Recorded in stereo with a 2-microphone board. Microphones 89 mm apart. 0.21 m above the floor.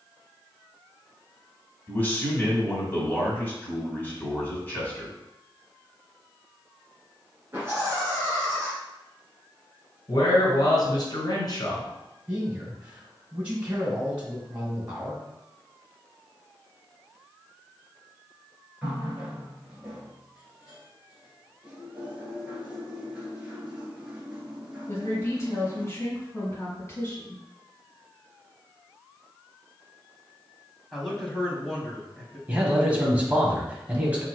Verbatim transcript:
He was soon in one of the largest jewelry stores of Chester. Where was Mister Renshaw? Being here, would you care at all to look around the tower? With her details, we shrink from competition. I looked at her in wonder and could He had letters from his father, and he expected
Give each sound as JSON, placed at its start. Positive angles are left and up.
{"t": 1.9, "sound": "a man speaking", "side_deg": 20, "distance_m": 1.7}
{"t": 7.5, "sound": "laughter", "side_deg": -25, "distance_m": 2.5}
{"t": 10.1, "sound": "a man speaking", "side_deg": 50, "distance_m": 1.9}
{"t": 12.3, "sound": "a man speaking", "side_deg": -15, "distance_m": 1.4}
{"t": 18.8, "sound": "a running tap", "side_deg": -10, "distance_m": 2.0}
{"t": 24.9, "sound": "a woman speaking", "side_deg": 30, "distance_m": 2.0}
{"t": 30.9, "sound": "a man speaking", "side_deg": 0, "distance_m": 1.4}
{"t": 32.5, "sound": "a man speaking", "side_deg": -15, "distance_m": 1.1}